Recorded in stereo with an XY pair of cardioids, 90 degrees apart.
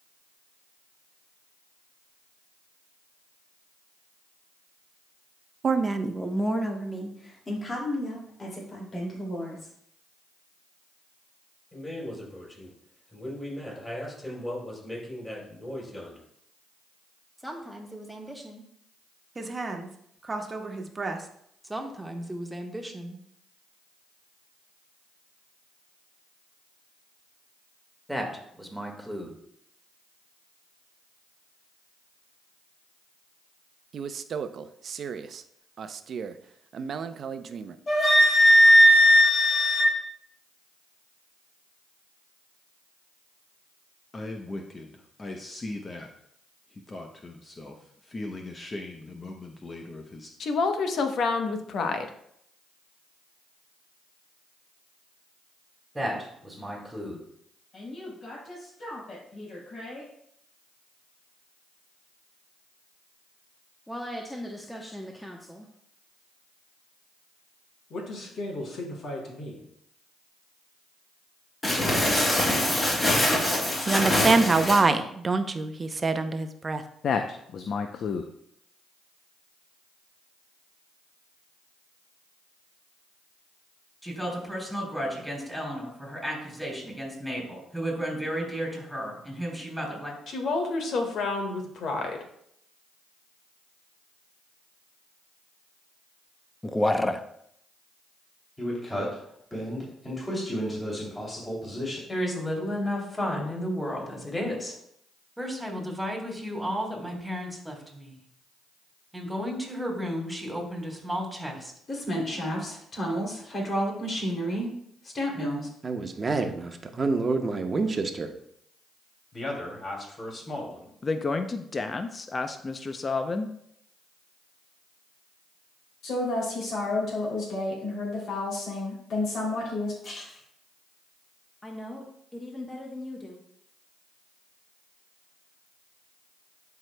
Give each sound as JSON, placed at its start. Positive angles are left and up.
{"t": 5.6, "sound": "a woman speaking", "azimuth_deg": -55, "distance_m": 0.7}
{"t": 11.7, "sound": "a man speaking", "azimuth_deg": 15, "distance_m": 4.0}
{"t": 17.4, "sound": "a woman speaking", "azimuth_deg": 5, "distance_m": 2.0}
{"t": 19.4, "sound": "a woman speaking", "azimuth_deg": -30, "distance_m": 1.3}
{"t": 21.6, "sound": "a woman speaking", "azimuth_deg": -10, "distance_m": 1.2}
{"t": 28.1, "sound": "a man speaking", "azimuth_deg": 0, "distance_m": 1.6}
{"t": 33.9, "sound": "a man speaking", "azimuth_deg": -60, "distance_m": 0.6}
{"t": 37.9, "sound": "a flute", "azimuth_deg": 40, "distance_m": 4.5}
{"t": 44.1, "sound": "a man speaking", "azimuth_deg": 30, "distance_m": 0.7}
{"t": 50.4, "sound": "a woman speaking", "azimuth_deg": 65, "distance_m": 0.9}
{"t": 56.0, "sound": "a man speaking", "azimuth_deg": -5, "distance_m": 2.0}
{"t": 57.7, "sound": "a woman speaking", "azimuth_deg": 45, "distance_m": 4.5}
{"t": 63.9, "sound": "a woman speaking", "azimuth_deg": 0, "distance_m": 0.9}
{"t": 67.9, "sound": "a man speaking", "azimuth_deg": 65, "distance_m": 3.0}
{"t": 71.6, "sound": "crumpling", "azimuth_deg": 30, "distance_m": 3.5}
{"t": 73.9, "sound": "a woman speaking", "azimuth_deg": -30, "distance_m": 0.6}
{"t": 77.0, "sound": "a man speaking", "azimuth_deg": 60, "distance_m": 0.6}
{"t": 84.0, "sound": "a woman speaking", "azimuth_deg": 0, "distance_m": 3.5}
{"t": 90.3, "sound": "a woman speaking", "azimuth_deg": 70, "distance_m": 1.6}
{"t": 96.6, "sound": "a man speaking", "azimuth_deg": 15, "distance_m": 0.6}
{"t": 98.6, "sound": "a man speaking", "azimuth_deg": 10, "distance_m": 3.0}
{"t": 102.1, "sound": "a woman speaking", "azimuth_deg": 20, "distance_m": 3.0}
{"t": 105.4, "sound": "a woman speaking", "azimuth_deg": -10, "distance_m": 2.0}
{"t": 111.9, "sound": "a woman speaking", "azimuth_deg": 45, "distance_m": 3.0}
{"t": 115.8, "sound": "a man speaking", "azimuth_deg": -35, "distance_m": 0.9}
{"t": 119.3, "sound": "a man speaking", "azimuth_deg": 40, "distance_m": 2.5}
{"t": 121.0, "sound": "a woman speaking", "azimuth_deg": 30, "distance_m": 0.5}
{"t": 126.0, "sound": "a woman speaking", "azimuth_deg": 65, "distance_m": 3.0}
{"t": 130.0, "sound": "a splash", "azimuth_deg": 55, "distance_m": 4.0}
{"t": 131.6, "sound": "a woman speaking", "azimuth_deg": 15, "distance_m": 1.0}